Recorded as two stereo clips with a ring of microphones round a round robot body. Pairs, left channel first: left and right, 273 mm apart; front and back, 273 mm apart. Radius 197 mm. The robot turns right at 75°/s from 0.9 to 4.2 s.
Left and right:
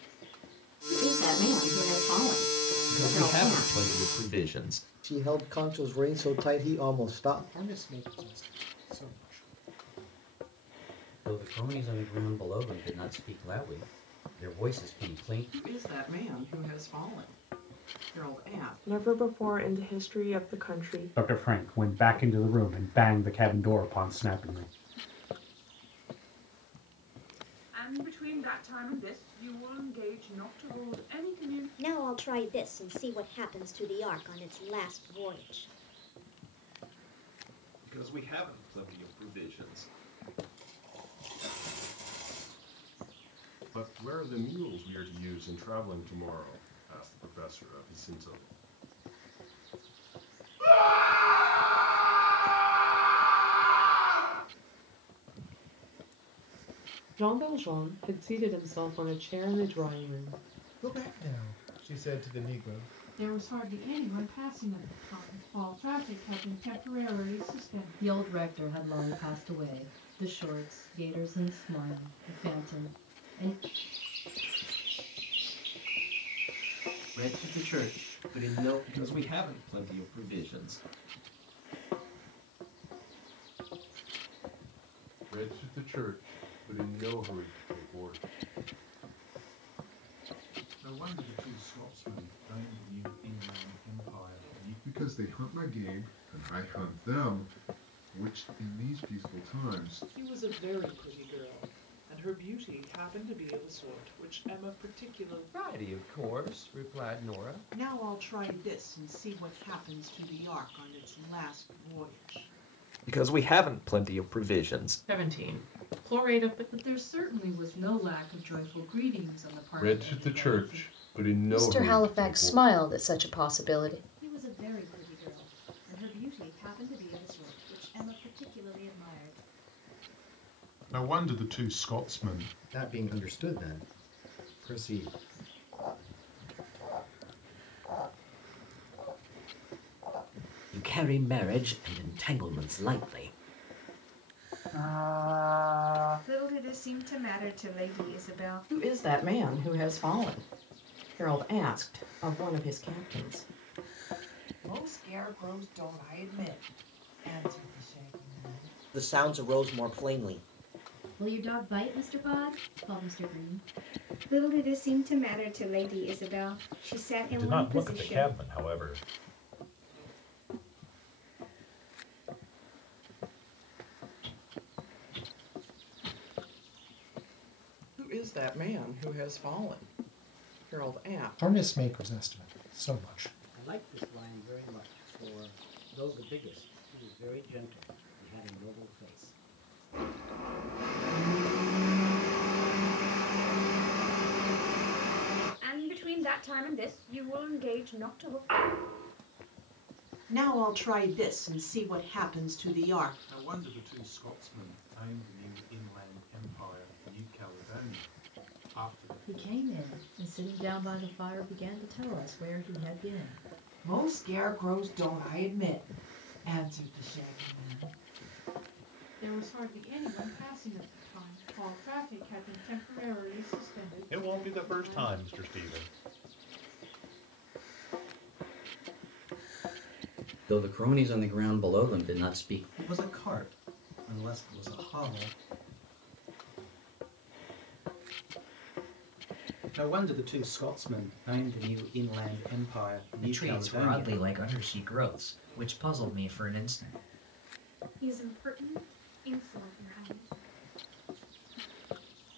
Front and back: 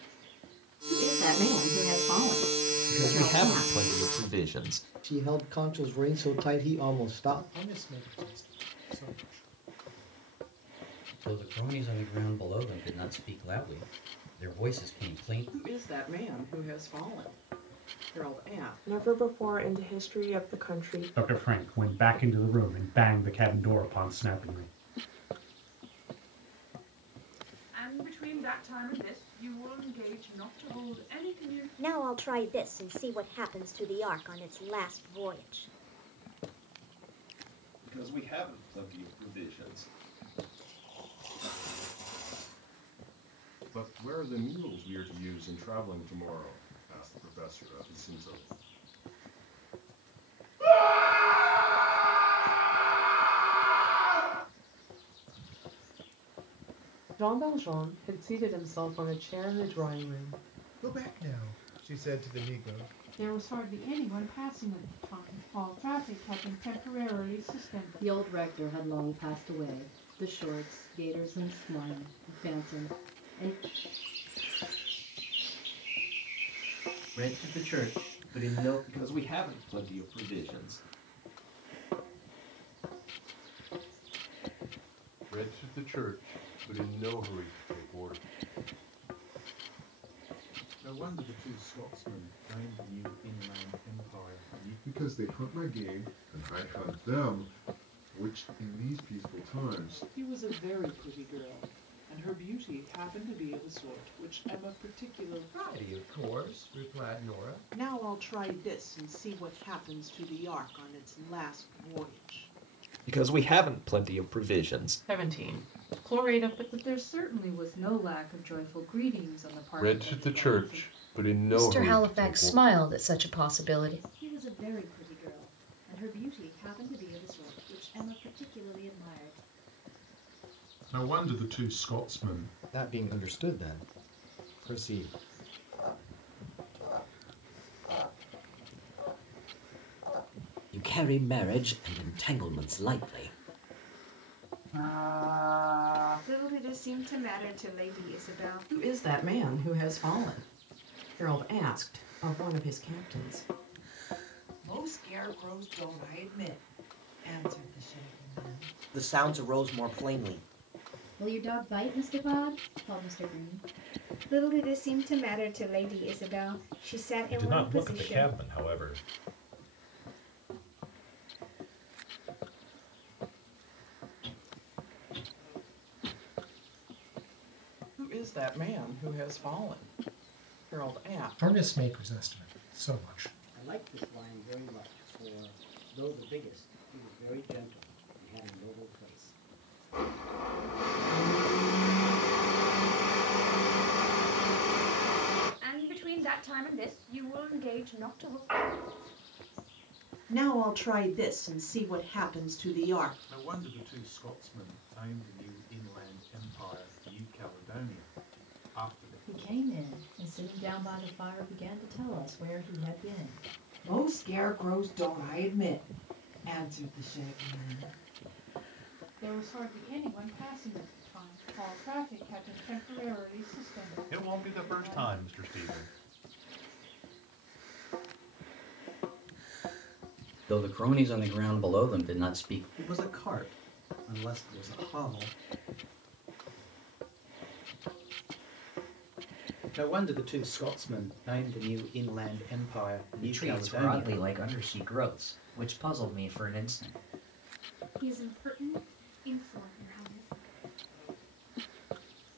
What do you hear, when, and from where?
0.9 s a woman speaking: 15° left, 3.5 m; by 3.9 s 120° right, 3.5 m
2.9 s a man speaking: 15° left, 1.2 m; by 4.9 s 115° left, 1.2 m
5.0 s a man speaking: 160° right, 1.3 m
7.5 s a man speaking: 145° right, 2.5 m
11.3 s a man speaking: 15° left, 1.8 m
15.5 s a woman speaking: 95° right, 5 m
18.9 s a woman speaking: 160° right, 1.4 m
21.2 s a man speaking: 165° left, 1.8 m
27.7 s a woman speaking: 125° right, 4.5 m
31.8 s a woman speaking: 105° left, 0.9 m
37.9 s a man speaking: 115° right, 5 m
40.6 s a dropped coin: 70° right, 2.5 m
43.7 s a man speaking: 110° right, 2.5 m
50.6 s a scream: 105° right, 4.5 m
57.2 s a woman speaking: 120° right, 0.9 m
60.8 s a man speaking: 150° left, 1.8 m
63.2 s a woman speaking: 70° right, 1.7 m
68.0 s a woman speaking: 105° right, 5 m
73.6 s a bird: 105° right, 4 m
77.2 s a man speaking: 80° right, 3 m
78.9 s a man speaking: 80° right, 5 m
85.3 s a man speaking: 40° right, 1.0 m
90.8 s a man speaking: 100° right, 3.5 m
94.8 s a man speaking: 130° right, 2.5 m
100.2 s a woman speaking: 110° right, 5.5 m
105.5 s a woman speaking: straight behind, 1.9 m
107.7 s a woman speaking: 90° right, 2.5 m
113.1 s a man speaking: 160° left, 1.0 m
115.1 s a woman speaking: 95° right, 1.8 m
116.7 s a woman speaking: 80° right, 2.5 m
119.8 s a man speaking: 45° left, 1.0 m
121.5 s a woman speaking: 160° left, 1.4 m
124.2 s a woman speaking: 100° right, 4.5 m
130.9 s a man speaking: straight behind, 2.5 m
132.7 s a man speaking: 55° left, 1.1 m
135.7 s a squeak: 15° left, 1.2 m
140.7 s a man speaking: 15° right, 0.9 m
144.7 s frying: 160° right, 1.5 m
146.3 s a woman speaking: 125° right, 3.5 m
148.7 s a woman speaking: 170° right, 1.8 m
154.6 s a woman speaking: 35° right, 1.9 m
158.9 s a man speaking: 135° right, 1.4 m
161.2 s a woman speaking: 105° right, 5 m
164.3 s a woman speaking: 95° right, 5 m
167.3 s a man speaking: straight ahead, 1.7 m
174.2 s a whoosh: 70° right, 3 m
178.0 s a woman speaking: 125° right, 1.2 m
181.4 s a man speaking: 165° left, 2.5 m
183.5 s a man speaking: 115° right, 3.5 m
189.9 s a blender: 25° right, 0.9 m
195.6 s a woman speaking: 140° right, 1.8 m
198.5 s a clunk: 95° right, 0.6 m
200.3 s a woman speaking: 75° right, 2.5 m
203.3 s a man speaking: 85° right, 3.5 m
209.3 s a woman speaking: 120° right, 1.6 m
213.8 s a woman speaking: 70° right, 2.5 m
219.2 s a woman speaking: 105° right, 1.5 m
224.1 s a man speaking: 140° right, 1.9 m
230.5 s a man speaking: 95° right, 1.1 m
232.8 s a man speaking: 95° right, 3 m
239.8 s a man speaking: 95° right, 4.5 m
243.2 s a man speaking: 105° right, 2.5 m
248.0 s a woman speaking: 115° right, 5 m